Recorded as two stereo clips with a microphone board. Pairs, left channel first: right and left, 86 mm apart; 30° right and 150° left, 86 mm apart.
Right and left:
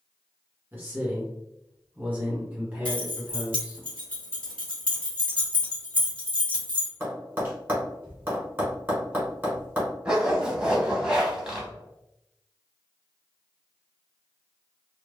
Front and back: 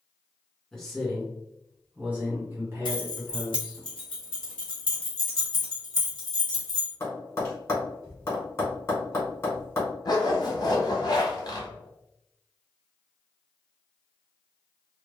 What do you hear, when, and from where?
0.7 s a man speaking: 45° left, 1.4 m; by 3.8 s 165° left, 1.5 m
2.9 s keys jangling: 20° right, 1.4 m
7.0 s tapping: 25° left, 1.5 m
10.1 s a zipper: 10° left, 0.8 m